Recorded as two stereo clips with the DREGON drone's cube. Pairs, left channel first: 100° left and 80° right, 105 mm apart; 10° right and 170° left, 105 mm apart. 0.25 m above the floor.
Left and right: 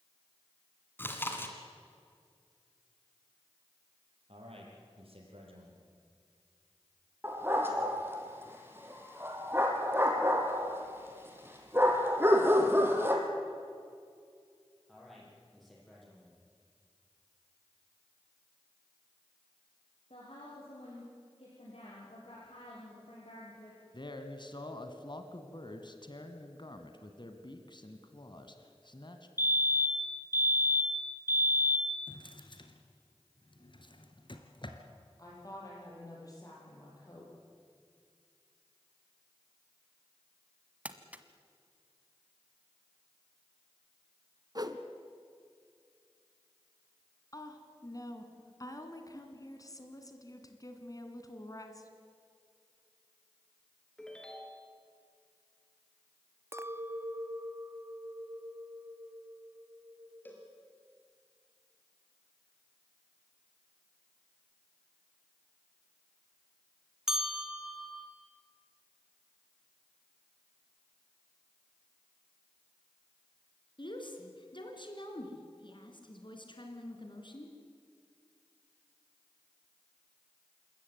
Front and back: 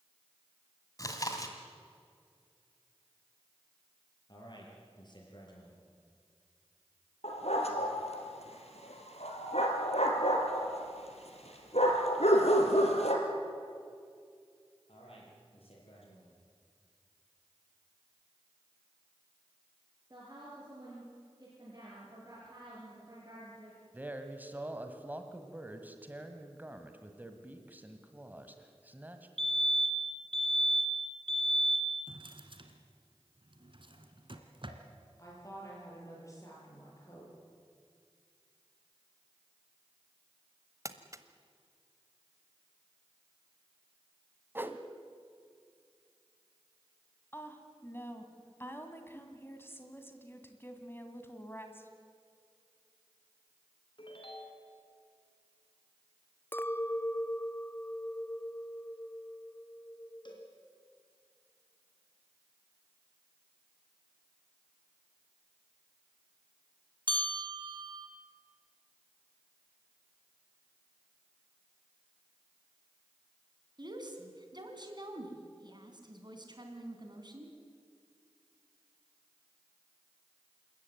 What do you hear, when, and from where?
1.0 s chewing: 35° left, 2 m
4.3 s a man speaking: 55° right, 5.5 m
7.2 s a dog barking: 10° right, 2.5 m
14.9 s a man speaking: 15° left, 8 m
20.1 s a woman speaking: 115° left, 5.5 m
23.9 s a man speaking: 100° left, 1.5 m
29.4 s a fire alarm: 70° left, 2.5 m
32.1 s a drawer: 135° left, 1.7 m
35.2 s a woman speaking: 45° left, 7 m
40.9 s crumpling: 145° right, 1.1 m
44.5 s a whoosh: 120° right, 1.1 m
47.3 s a woman speaking: 55° left, 2 m
54.0 s a ringtone: 20° left, 2.5 m
56.5 s a clink: 55° right, 0.6 m
60.2 s a cowbell: 30° left, 3 m
67.1 s a bell: 165° right, 1.6 m
73.8 s a woman speaking: 130° left, 3 m